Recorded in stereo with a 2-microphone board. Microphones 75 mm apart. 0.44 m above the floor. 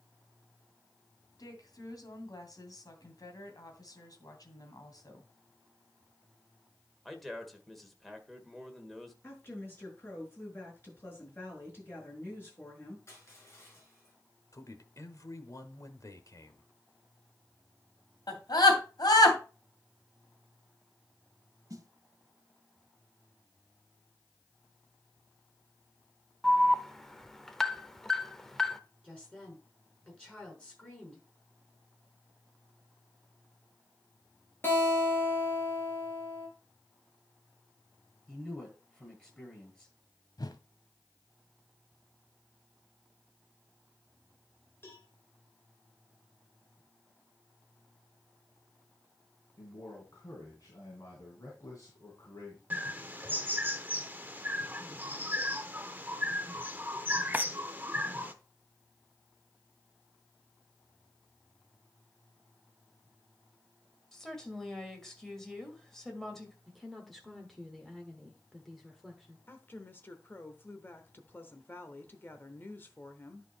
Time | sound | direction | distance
1.4 | a woman speaking | 55° left (ahead or behind) | 2.5 m
7.0 | a man speaking | centre (ahead or behind) | 1.6 m
9.2 | a woman speaking | 30° left (ahead or behind) | 6.5 m
13.1 | crushing | 35° left (ahead or behind) | 6.5 m
14.5 | a man speaking | 50° left (ahead or behind) | 1.2 m
18.3 | a scream | 65° left (ahead or behind) | 3 m
21.7 | a snare drum | 55° right (ahead or behind) | 0.6 m
26.4 | an alarm | 5° left (ahead or behind) | 0.7 m
29.0 | a woman speaking | 15° left (ahead or behind) | 6 m
34.6 | a guitar | 30° left (ahead or behind) | 4 m
38.3 | a man speaking | 10° left (ahead or behind) | 7.5 m
40.4 | a whoosh | 70° left (ahead or behind) | 1.0 m
44.8 | a cowbell | 35° left (ahead or behind) | 2 m
49.6 | a man speaking | 45° left (ahead or behind) | 3.5 m
52.7 | a bird | 25° right (ahead or behind) | 0.8 m
57.3 | a drawer | 25° right (ahead or behind) | 0.5 m
64.1 | a woman speaking | 5° left (ahead or behind) | 2.5 m
66.7 | a woman speaking | 5° left (ahead or behind) | 1.4 m
69.5 | a woman speaking | 30° left (ahead or behind) | 1.0 m